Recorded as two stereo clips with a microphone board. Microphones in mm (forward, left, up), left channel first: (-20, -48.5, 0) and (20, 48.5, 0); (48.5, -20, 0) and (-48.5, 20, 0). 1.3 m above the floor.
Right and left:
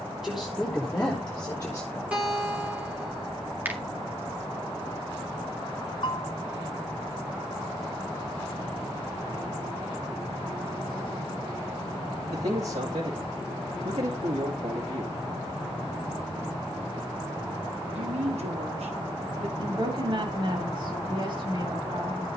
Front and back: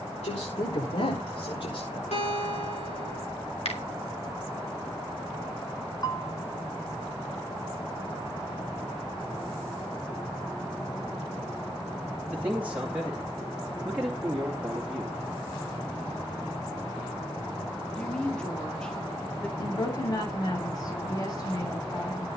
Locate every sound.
0.2 s a man speaking: 20° right, 3.5 m; by 2.0 s 40° right, 4 m
2.1 s a guitar: 10° right, 5.5 m
3.6 s a finger snap: 5° right, 1.9 m
6.0 s a bell: 75° right, 2 m
12.3 s a man speaking: 80° left, 2.5 m
17.9 s a woman speaking: 60° left, 1.4 m
19.6 s a woman speaking: 30° left, 8 m